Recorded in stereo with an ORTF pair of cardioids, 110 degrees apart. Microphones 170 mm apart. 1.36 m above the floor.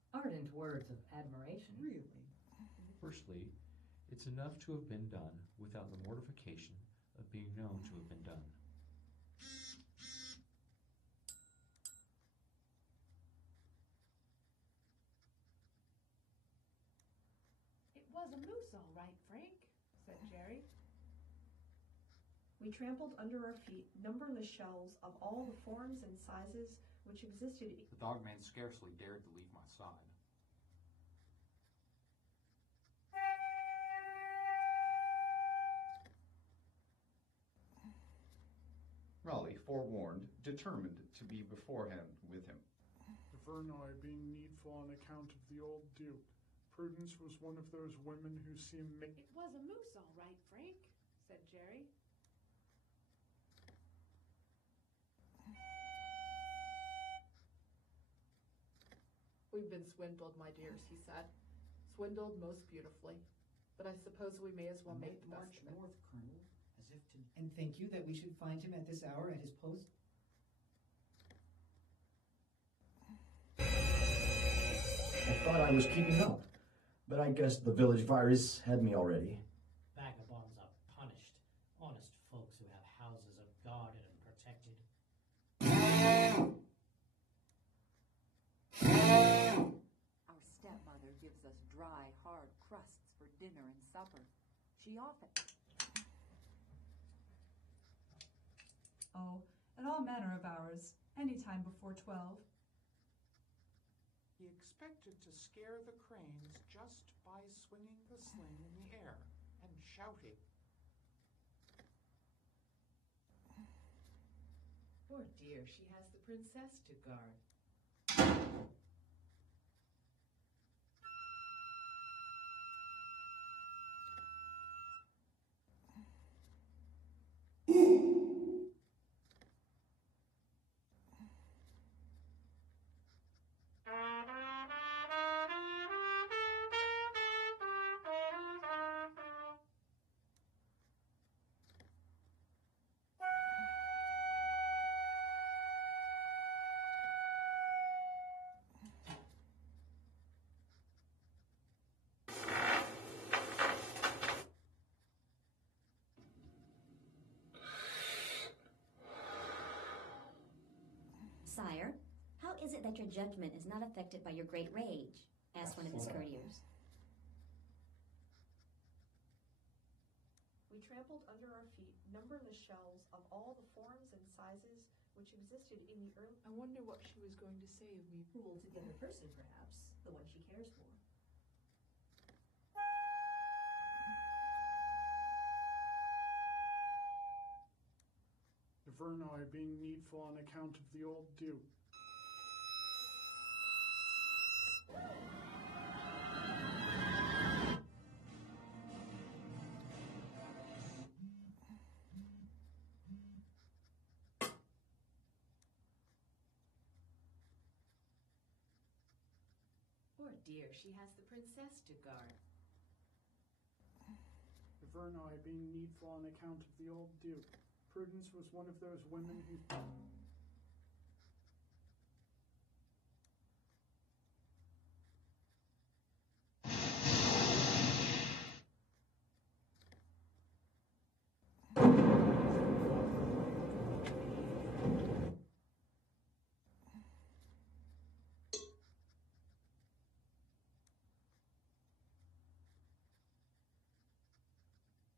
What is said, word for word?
ardent words of admiration. Really? Firstly, it's enough to have been done without the mortification of being known to have been done. It was a moose, all right, Frank, said Jerry. We trampled under our feet numberless shells of all the forms and sizes which existed. The dogman scarcely dared to leave my side. Raleigh, forewarned, determined to be beforehand with him. The Verneuil being needful on account of the old Duke, Prudence was one of those women who seem... It was a moose, all right, Frank, said Jerry. We've been swindled, my dears, he said. Swindled most beautifully. But I suppose we may as well make the best of it. North, Colonel, as if to... And think you that we should find him at this hour at his post? I thought I was keeping up, but I guess the village virus had me already. Vagabonds are punished. Honest folks who have houses are guarded and protected. Our stepmother gives us dry, hard crusts for dinner and supper. She often... Oh, at all manner of hours, any time before twelve. He expected to scare the cranes just by swinging the sling in the air and shouting. Poor dear, she has the princess to guard. Sire, how is it that your judgment is not affected by your great rage? Asked one of his courtiers. We trampled under our feet numberless shells of all the forms and sizes which existed in the earth. I wonder what she was going to say of me. Who will to the other person, perhaps, the one she cares for. The Verneuil being needful on account of the old Duke. Poor dear, she has the princess to guard. The Verneuil being needful on account of the old Duke. Prudence was one of those women who...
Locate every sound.
0.1 s a man speaking: 65° right, 1.2 m
1.7 s a woman speaking: 60° right, 1.2 m
3.0 s a man speaking: 10° left, 0.9 m
9.4 s a phone buzzing: 5° right, 0.8 m
11.3 s a bell: 65° right, 0.6 m
17.9 s a woman speaking: 45° left, 0.6 m
22.6 s a woman speaking: 65° right, 1.2 m
27.9 s a man speaking: 20° left, 0.8 m
33.1 s a flute: 70° left, 0.6 m
39.2 s a man speaking: 5° right, 1.0 m
43.3 s a man speaking: 5° left, 0.7 m
49.2 s a woman speaking: 45° right, 0.7 m
55.5 s a violin: 55° right, 0.6 m
59.5 s a woman speaking: 5° right, 0.8 m
64.9 s a man speaking: 55° right, 1.1 m
67.4 s a man speaking: 55° right, 1.1 m
73.6 s an alarm: 5° right, 0.7 m
75.3 s a man speaking: 65° right, 1.2 m
80.0 s a man speaking: 50° right, 1.0 m
85.6 s a drill: 70° right, 1.2 m
90.3 s a woman speaking: 20° right, 0.5 m
95.4 s crushing: 5° left, 0.9 m
99.1 s a woman speaking: 10° left, 1.0 m
104.4 s a woman speaking: 5° left, 0.7 m
115.1 s a woman speaking: 65° right, 1.1 m
118.1 s a door slam: 70° right, 0.7 m
121.0 s a flute: 60° right, 1.1 m
127.7 s a shout: 45° right, 0.6 m
133.9 s a trumpet: 65° right, 1.1 m
143.2 s a flute: 5° left, 0.7 m
148.8 s a microwave: 70° right, 1.3 m
152.3 s a crack: 5° right, 0.7 m
156.2 s breathing: 70° right, 1.2 m
161.5 s a woman speaking: 60° right, 0.7 m
165.6 s a man speaking: 45° right, 0.6 m
170.7 s a woman speaking: 25° right, 0.8 m
176.4 s a woman speaking: 5° right, 0.7 m
178.3 s a woman speaking: 65° right, 1.2 m
182.8 s a flute: 20° right, 0.7 m
188.9 s a man speaking: 5° left, 0.6 m
191.9 s a violin: 70° right, 0.7 m
194.9 s a scream: 40° right, 0.6 m
197.8 s singing: 45° right, 0.9 m
201.2 s a phone buzzing: 50° right, 0.9 m
204.4 s a snare drum: 15° left, 0.6 m
210.2 s a woman speaking: 65° right, 0.8 m
214.8 s a man speaking: 15° right, 0.6 m
219.7 s a snare drum: 15° left, 0.8 m
226.6 s an explosion: 35° left, 0.7 m
231.8 s a door slam: straight ahead, 0.7 m
238.5 s a cowbell: 5° right, 0.6 m